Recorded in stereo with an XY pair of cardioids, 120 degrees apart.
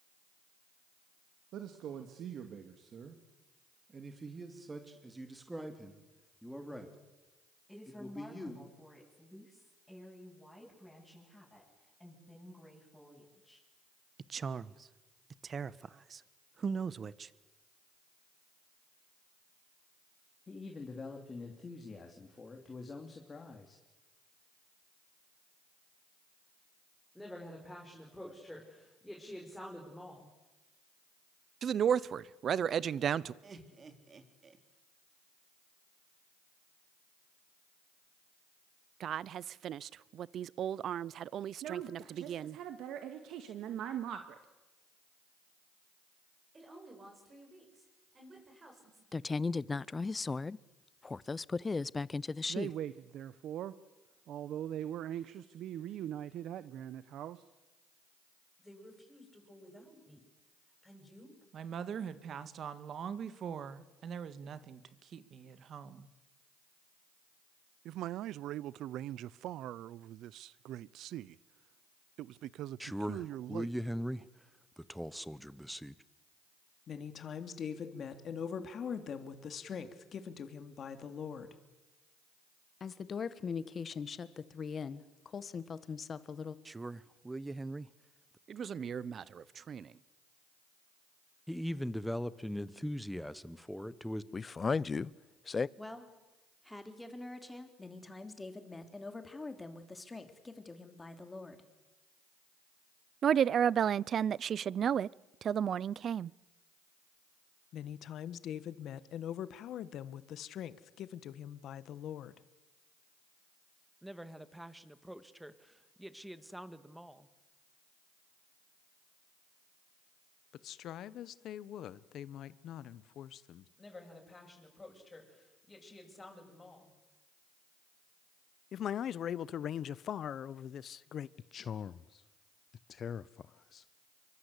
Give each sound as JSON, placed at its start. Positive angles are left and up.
{"t": 1.5, "sound": "a man speaking", "azimuth_deg": -65, "distance_m": 2.5}
{"t": 7.7, "sound": "a woman speaking", "azimuth_deg": 0, "distance_m": 9.5}
{"t": 14.2, "sound": "a man speaking", "azimuth_deg": -35, "distance_m": 1.0}
{"t": 20.5, "sound": "a man speaking", "azimuth_deg": 25, "distance_m": 3.0}
{"t": 27.1, "sound": "a woman speaking", "azimuth_deg": 5, "distance_m": 5.0}
{"t": 31.6, "sound": "a man speaking", "azimuth_deg": -45, "distance_m": 0.9}
{"t": 33.4, "sound": "laughter", "azimuth_deg": -30, "distance_m": 3.5}
{"t": 39.0, "sound": "a woman speaking", "azimuth_deg": -50, "distance_m": 0.6}
{"t": 41.6, "sound": "a woman speaking", "azimuth_deg": -70, "distance_m": 1.8}
{"t": 46.5, "sound": "a woman speaking", "azimuth_deg": -25, "distance_m": 6.5}
{"t": 49.1, "sound": "a woman speaking", "azimuth_deg": 20, "distance_m": 0.6}
{"t": 52.5, "sound": "a man speaking", "azimuth_deg": -65, "distance_m": 1.0}
{"t": 58.6, "sound": "a woman speaking", "azimuth_deg": 10, "distance_m": 9.0}
{"t": 61.5, "sound": "a woman speaking", "azimuth_deg": -50, "distance_m": 1.8}
{"t": 67.8, "sound": "a man speaking", "azimuth_deg": -70, "distance_m": 0.7}
{"t": 72.8, "sound": "a man speaking", "azimuth_deg": 0, "distance_m": 1.0}
{"t": 76.9, "sound": "a woman speaking", "azimuth_deg": 45, "distance_m": 2.5}
{"t": 82.8, "sound": "a woman speaking", "azimuth_deg": 35, "distance_m": 1.5}
{"t": 86.7, "sound": "a man speaking", "azimuth_deg": -15, "distance_m": 0.8}
{"t": 88.5, "sound": "a man speaking", "azimuth_deg": -40, "distance_m": 1.0}
{"t": 91.5, "sound": "a man speaking", "azimuth_deg": 0, "distance_m": 1.2}
{"t": 94.3, "sound": "a man speaking", "azimuth_deg": 25, "distance_m": 0.7}
{"t": 95.8, "sound": "a woman speaking", "azimuth_deg": 5, "distance_m": 3.5}
{"t": 97.8, "sound": "a woman speaking", "azimuth_deg": 15, "distance_m": 3.5}
{"t": 103.2, "sound": "a woman speaking", "azimuth_deg": -45, "distance_m": 0.5}
{"t": 107.7, "sound": "a woman speaking", "azimuth_deg": 60, "distance_m": 1.4}
{"t": 114.0, "sound": "a woman speaking", "azimuth_deg": -5, "distance_m": 1.6}
{"t": 120.5, "sound": "a woman speaking", "azimuth_deg": 60, "distance_m": 1.1}
{"t": 123.8, "sound": "a woman speaking", "azimuth_deg": 15, "distance_m": 7.5}
{"t": 128.7, "sound": "a man speaking", "azimuth_deg": 50, "distance_m": 0.8}
{"t": 131.4, "sound": "a man speaking", "azimuth_deg": 45, "distance_m": 0.7}